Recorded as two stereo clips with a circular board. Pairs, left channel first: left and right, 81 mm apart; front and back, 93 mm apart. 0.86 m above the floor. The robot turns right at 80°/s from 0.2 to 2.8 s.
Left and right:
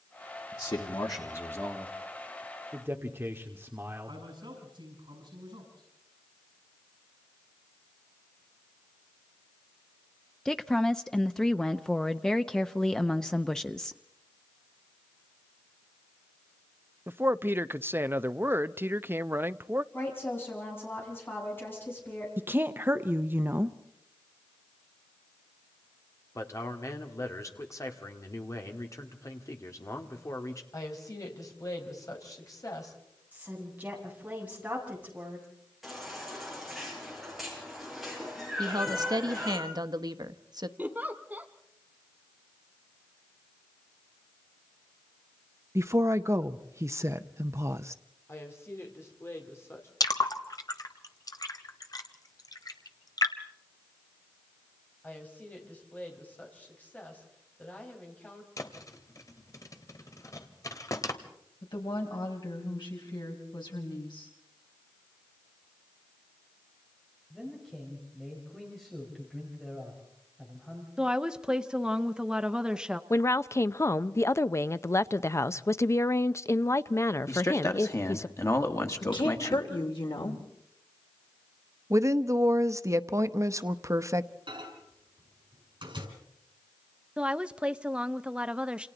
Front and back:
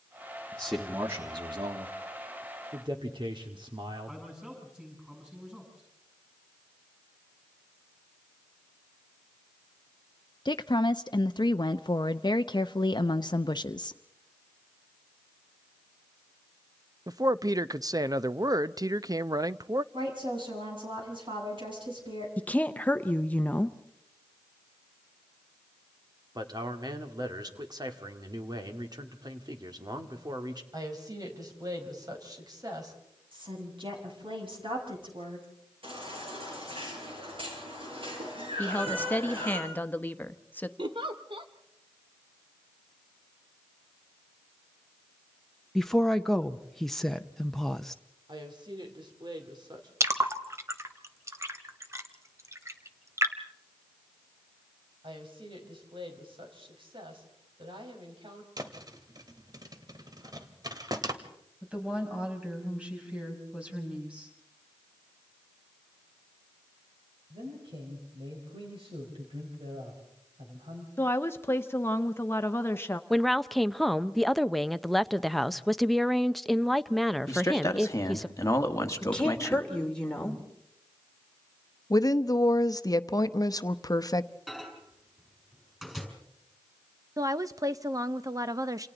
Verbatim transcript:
The city marshal has resolved. The deputation smiled. I myself have seen promising results. Dick promised, and the three went forward very carefully among some bushes. Before Peter could say another word, Teeter came running toward... Right so, Sir Lancelot, his father dressed his spirit. He can't hurt you, you know. But our man of letters quit ciphering the new way and returned to plain figures long before reaching... I have seen it displayed with such success. Sudden jet of flame stopped its words. He held a steady hand on the lever, so... Before I go, he said, and paused. I have seen it displayed with such... I have seen it displayed with such success that I have encountered... But the one auditor whom she feared was her niece. Then the king made Queen Iseult to drink thereof. So I was placed along with a lot of other shells. When Ralph came home, the other wing at the left of the house was to be arranged in like manner he for him. He stretched out his hand, he and all at once stroked my chin. Can't hurt you, you know. Within doors, the appointments were perfect. So I was placed along with a lot of other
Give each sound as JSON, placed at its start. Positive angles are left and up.
{"t": 0.5, "sound": "a man speaking", "azimuth_deg": 75, "distance_m": 1.6}
{"t": 2.7, "sound": "a man speaking", "azimuth_deg": -160, "distance_m": 1.9}
{"t": 4.1, "sound": "a man speaking", "azimuth_deg": -100, "distance_m": 8.0}
{"t": 10.4, "sound": "a woman speaking", "azimuth_deg": 10, "distance_m": 0.6}
{"t": 17.1, "sound": "a man speaking", "azimuth_deg": -145, "distance_m": 0.5}
{"t": 19.9, "sound": "a woman speaking", "azimuth_deg": 155, "distance_m": 8.0}
{"t": 22.4, "sound": "a woman speaking", "azimuth_deg": -55, "distance_m": 0.7}
{"t": 26.4, "sound": "a man speaking", "azimuth_deg": 140, "distance_m": 2.0}
{"t": 30.7, "sound": "a woman speaking", "azimuth_deg": 135, "distance_m": 4.0}
{"t": 33.3, "sound": "a woman speaking", "azimuth_deg": -160, "distance_m": 7.5}
{"t": 35.8, "sound": "a baby crying", "azimuth_deg": -175, "distance_m": 8.0}
{"t": 38.6, "sound": "a woman speaking", "azimuth_deg": -70, "distance_m": 1.0}
{"t": 40.8, "sound": "a giggle", "azimuth_deg": -160, "distance_m": 1.5}
{"t": 45.8, "sound": "a woman speaking", "azimuth_deg": -85, "distance_m": 0.7}
{"t": 48.3, "sound": "a woman speaking", "azimuth_deg": 145, "distance_m": 2.5}
{"t": 50.0, "sound": "a splash", "azimuth_deg": 125, "distance_m": 1.3}
{"t": 55.0, "sound": "a woman speaking", "azimuth_deg": 160, "distance_m": 5.0}
{"t": 58.6, "sound": "a thud", "azimuth_deg": 135, "distance_m": 1.6}
{"t": 61.6, "sound": "a woman speaking", "azimuth_deg": 100, "distance_m": 5.5}
{"t": 67.3, "sound": "a man speaking", "azimuth_deg": 175, "distance_m": 4.5}
{"t": 71.0, "sound": "a woman speaking", "azimuth_deg": -20, "distance_m": 0.8}
{"t": 73.1, "sound": "a woman speaking", "azimuth_deg": 85, "distance_m": 0.5}
{"t": 77.3, "sound": "a man speaking", "azimuth_deg": 50, "distance_m": 1.5}
{"t": 79.0, "sound": "a woman speaking", "azimuth_deg": 80, "distance_m": 3.0}
{"t": 81.9, "sound": "a woman speaking", "azimuth_deg": -40, "distance_m": 0.8}
{"t": 84.5, "sound": "a microwave", "azimuth_deg": -95, "distance_m": 5.0}
{"t": 87.2, "sound": "a woman speaking", "azimuth_deg": -160, "distance_m": 0.8}